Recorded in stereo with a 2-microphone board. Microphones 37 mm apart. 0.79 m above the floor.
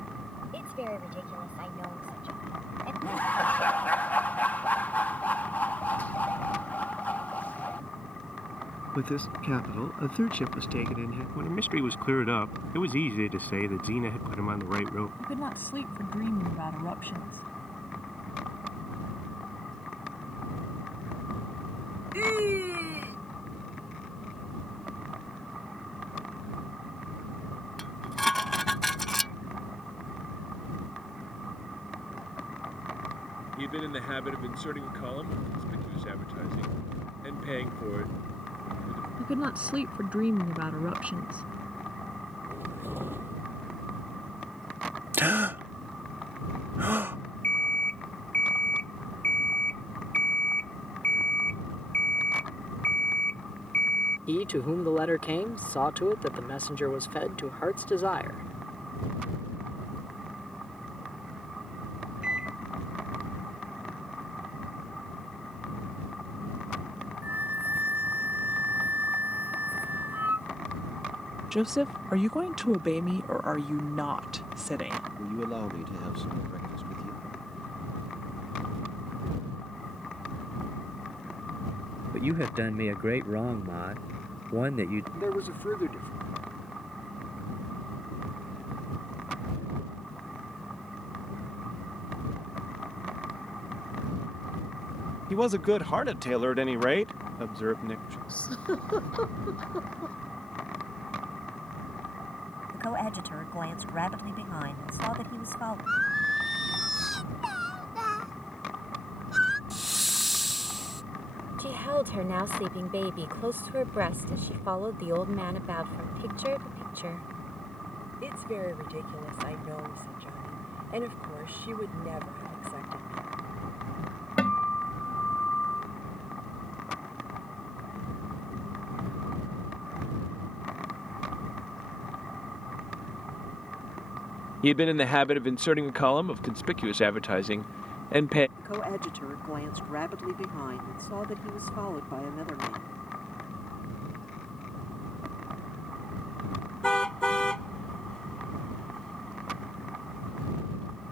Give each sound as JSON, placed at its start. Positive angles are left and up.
{"t": 0.5, "sound": "a woman speaking", "side_deg": -40}
{"t": 3.0, "sound": "laughter", "side_deg": 50}
{"t": 8.9, "sound": "a man speaking", "side_deg": 35}
{"t": 11.3, "sound": "a man speaking", "side_deg": 50}
{"t": 15.2, "sound": "a woman speaking", "side_deg": 60}
{"t": 22.1, "sound": "a scream", "side_deg": -65}
{"t": 27.8, "sound": "dishes clattering", "side_deg": 10}
{"t": 33.6, "sound": "a man speaking", "side_deg": 15}
{"t": 39.2, "sound": "a woman speaking", "side_deg": -35}
{"t": 42.5, "sound": "a cupboard door", "side_deg": -75}
{"t": 45.1, "sound": "a gasp", "side_deg": -75}
{"t": 47.4, "sound": "an alarm clock", "side_deg": 45}
{"t": 54.3, "sound": "a man speaking", "side_deg": 50}
{"t": 62.2, "sound": "a microwave", "side_deg": -25}
{"t": 67.2, "sound": "a flute", "side_deg": -65}
{"t": 71.5, "sound": "a woman speaking", "side_deg": -10}
{"t": 75.2, "sound": "a man speaking", "side_deg": 10}
{"t": 82.1, "sound": "a man speaking", "side_deg": -80}
{"t": 85.1, "sound": "a man speaking", "side_deg": 65}
{"t": 95.3, "sound": "a man speaking", "side_deg": 5}
{"t": 98.3, "sound": "a giggle", "side_deg": 35}
{"t": 102.7, "sound": "a woman speaking", "side_deg": 70}
{"t": 105.9, "sound": "singing", "side_deg": -10}
{"t": 109.7, "sound": "a hiss", "side_deg": -5}
{"t": 111.6, "sound": "a woman speaking", "side_deg": -70}
{"t": 118.2, "sound": "a woman speaking", "side_deg": -60}
{"t": 124.4, "sound": "a guitar", "side_deg": 35}
{"t": 134.6, "sound": "a man speaking", "side_deg": 30}
{"t": 138.6, "sound": "a woman speaking", "side_deg": 60}
{"t": 146.8, "sound": "a car horn", "side_deg": 20}